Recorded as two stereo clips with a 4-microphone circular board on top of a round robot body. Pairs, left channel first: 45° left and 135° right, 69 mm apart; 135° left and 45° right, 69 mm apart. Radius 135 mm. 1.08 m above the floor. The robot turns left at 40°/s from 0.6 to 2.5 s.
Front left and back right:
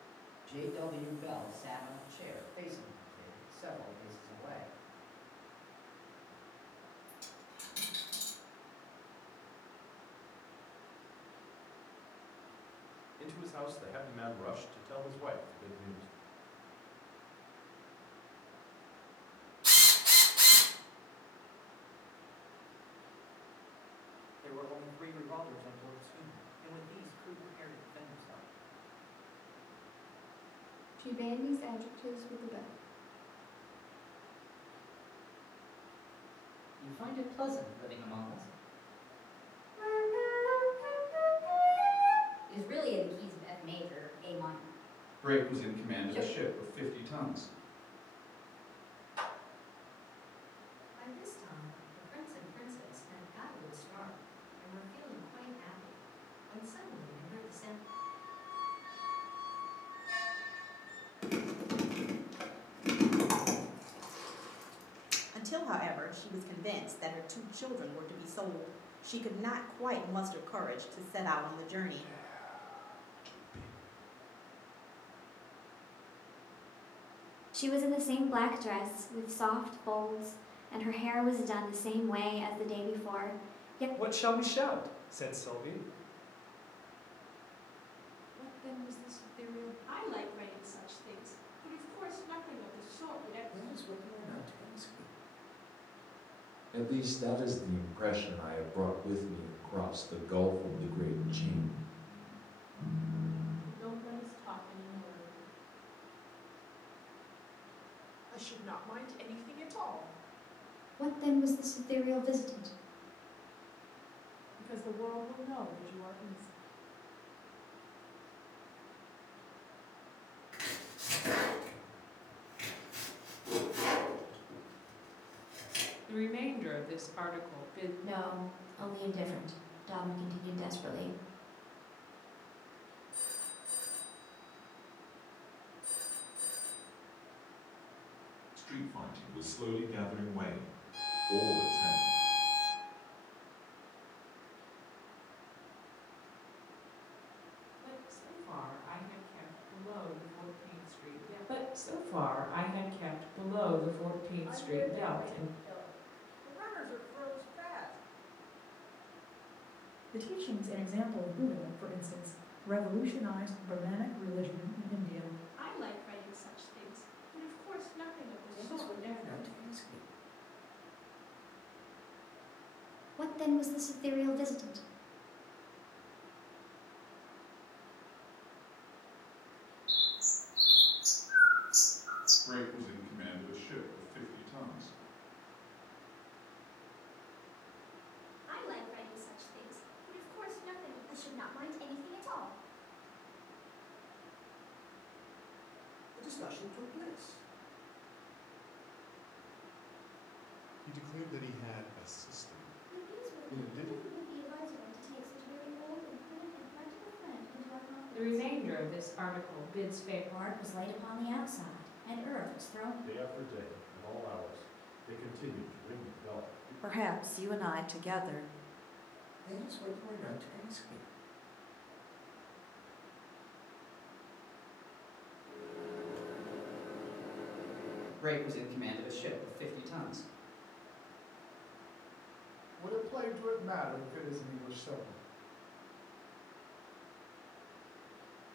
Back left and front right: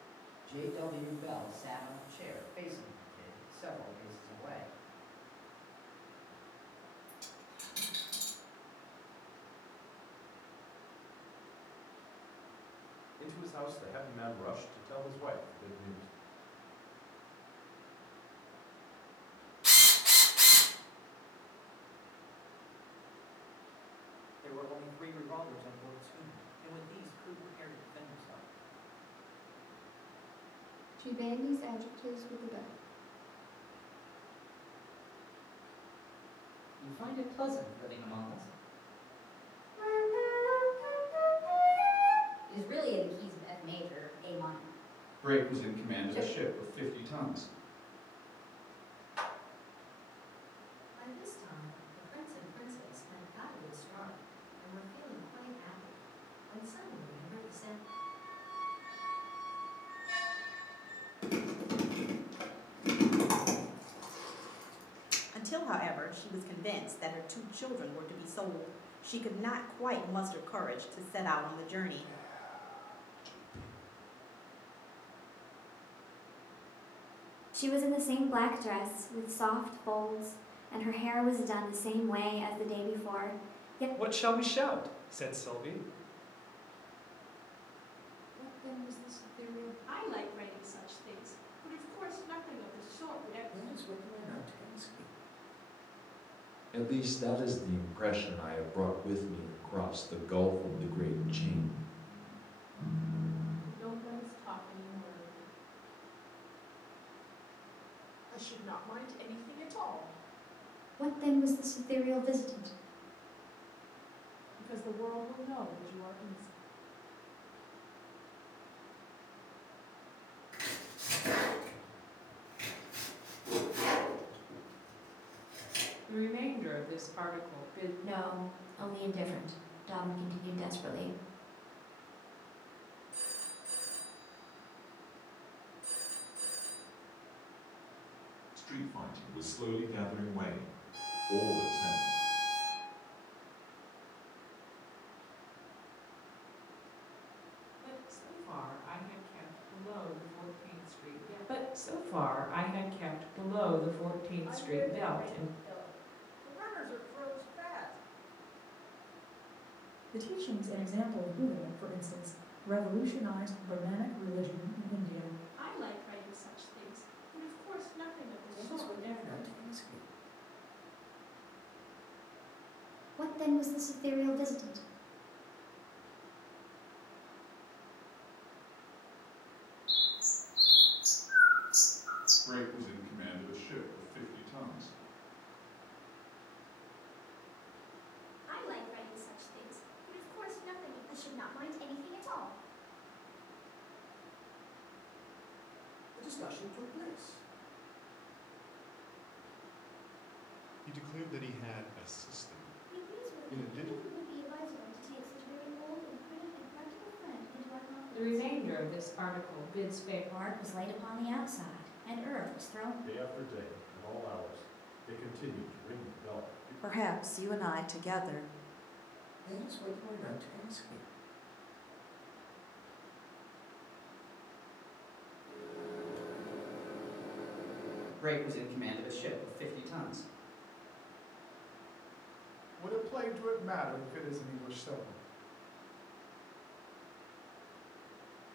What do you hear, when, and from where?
0.5 s a man speaking: 40° right, 1.0 m; by 4.7 s 115° right, 1.0 m
7.1 s a dropped coin: 15° right, 1.4 m
13.2 s a man speaking: 140° left, 0.7 m
19.6 s a drill: 130° right, 0.7 m
24.4 s a man speaking: straight behind, 1.0 m
31.0 s a woman speaking: 10° right, 0.5 m
36.8 s a man speaking: 155° left, 1.3 m
39.8 s a flute: 175° right, 1.6 m
42.5 s a woman speaking: 160° left, 1.9 m
45.2 s a man speaking: 75° right, 1.4 m
49.2 s a clap: 125° right, 1.0 m
51.0 s a woman speaking: 50° right, 1.8 m
57.8 s a squeak: 160° right, 1.7 m
61.2 s chewing: 135° left, 0.8 m
65.3 s a woman speaking: 175° right, 0.6 m
72.0 s whispering: 120° left, 0.7 m
77.5 s a woman speaking: 115° left, 0.7 m
84.0 s a man speaking: 55° left, 0.8 m
88.4 s a woman speaking: 55° right, 0.7 m
89.9 s a woman speaking: 120° right, 1.4 m
93.5 s a man speaking: 20° left, 0.8 m
96.7 s a man speaking: 150° right, 0.8 m
100.7 s a phone buzzing: 145° right, 1.8 m
103.7 s a woman speaking: 105° right, 1.2 m
108.3 s a woman speaking: 140° left, 0.8 m
111.0 s a woman speaking: 10° left, 0.8 m
114.6 s a woman speaking: 110° left, 0.7 m
120.5 s chopping: 55° right, 1.3 m
126.1 s a woman speaking: 40° right, 0.8 m
128.0 s a woman speaking: 100° right, 0.9 m
133.1 s a phone ringing: 165° right, 1.6 m
138.6 s a man speaking: 170° left, 1.3 m
140.9 s a violin: 40° right, 0.5 m
147.8 s a woman speaking: 130° right, 1.6 m
151.5 s a woman speaking: 125° right, 1.0 m
154.4 s a woman speaking: 155° right, 1.9 m
156.4 s a woman speaking: 85° right, 0.7 m
160.1 s a woman speaking: 65° right, 0.8 m
165.6 s a woman speaking: 30° right, 1.0 m
168.5 s a man speaking: 30° right, 1.2 m
173.2 s a woman speaking: 45° right, 0.9 m
179.9 s a bird: 160° right, 1.5 m
182.4 s a man speaking: 85° right, 1.4 m
188.5 s a woman speaking: 170° right, 1.4 m
191.1 s a woman speaking: 175° left, 1.9 m
196.2 s a man speaking: 175° right, 1.9 m
200.9 s a man speaking: 55° left, 0.6 m
202.9 s a woman speaking: 160° right, 1.7 m
208.1 s a woman speaking: 155° left, 0.7 m
210.3 s a woman speaking: 30° left, 1.0 m
213.0 s a man speaking: 160° right, 1.9 m
216.8 s a woman speaking: 170° left, 0.5 m
219.4 s a man speaking: 165° left, 1.5 m
225.4 s a microwave: 120° left, 0.8 m
228.2 s a man speaking: 100° right, 1.0 m
232.8 s a man speaking: 135° right, 0.8 m